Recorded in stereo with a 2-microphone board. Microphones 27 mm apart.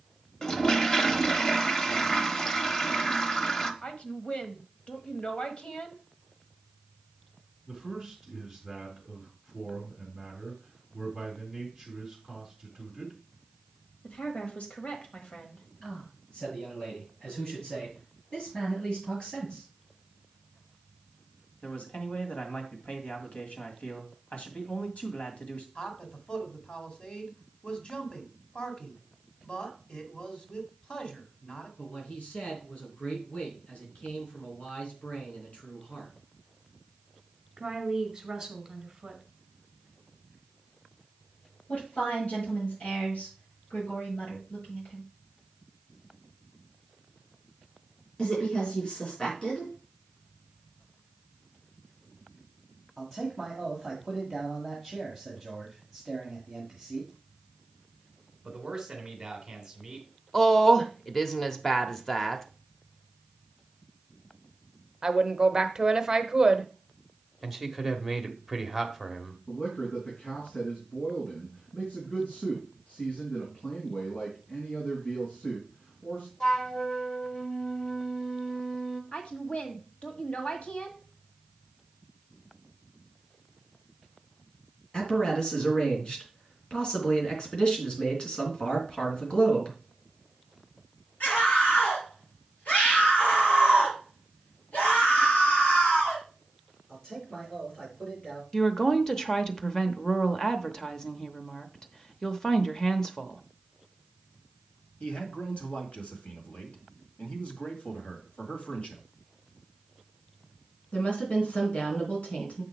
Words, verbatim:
I can win. Don't you know I can? The first is that of form and matter, whereby the nature is constituted. The paragraph was correct, my friend. Ah, said the young lady, as who should say, this man at least talks sense. If there was any way that I might repay the obligation I feel, I should be only too glad to do so. Up at the foot of the palisade was jumping, barking, but it was with pleasure, not... But what he said was of great weight, as it came from a wise brain and a true heart. Dry leaves rustled underfoot. What fine gentleman's airs, Grigori muttered, looking at him. Is it because you've suspected? I'll take my oath I put it down on that chair, said George, staring at the empty seat. But the worst enemy thou canst meet... Oh, it isn't as bad as that. I wouldn't go back to it if I could. And she could have made it pretty hot for him. The liquor that the calf's head is boiled in makes a good soup, seasoned in a plain way like any other veal soup, or... I can win. Don't you know I can? Apparatus is arranged. Possibly an expedition is made to some far part of the globe. I'll take my oath I put it down. If you are going to try to prevent rural advertising, he remarked, you'll find your hands full. He had grown to like Josephine of late, and he was grateful to her for her friendship. There must have been some damnable taint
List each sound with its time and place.
0.4 s a toilet flushing: 25° left (ahead or behind), 1.0 m
3.8 s a woman speaking: 45° left (ahead or behind), 1.5 m
7.7 s a man speaking: centre (ahead or behind), 4 m
14.0 s a woman speaking: 50° left (ahead or behind), 1.4 m
15.8 s a man speaking: 35° left (ahead or behind), 7 m
21.6 s a man speaking: 60° left (ahead or behind), 2 m
25.8 s a man speaking: 40° left (ahead or behind), 1.9 m
31.8 s a man speaking: 55° left (ahead or behind), 3.5 m
37.6 s a woman speaking: 20° right (ahead or behind), 2.5 m
41.7 s a woman speaking: 55° left (ahead or behind), 7 m
48.2 s a woman speaking: 35° left (ahead or behind), 4.5 m
53.0 s a man speaking: 5° left (ahead or behind), 1.9 m
58.5 s a man speaking: 10° right (ahead or behind), 2.5 m
60.3 s a woman speaking: 15° left (ahead or behind), 1.0 m
65.0 s a woman speaking: 25° right (ahead or behind), 0.9 m
67.4 s a man speaking: centre (ahead or behind), 1.3 m
69.5 s a man speaking: 60° left (ahead or behind), 4 m
76.4 s a flute: 25° left (ahead or behind), 1.2 m
79.1 s a woman speaking: 50° left (ahead or behind), 1.8 m
84.9 s a man speaking: 30° left (ahead or behind), 3 m
91.2 s a scream: 65° left (ahead or behind), 6.5 m
96.9 s a man speaking: 30° left (ahead or behind), 6 m
98.5 s a woman speaking: 20° left (ahead or behind), 0.9 m
105.0 s a man speaking: 55° left (ahead or behind), 2 m
110.9 s a woman speaking: 55° left (ahead or behind), 3.5 m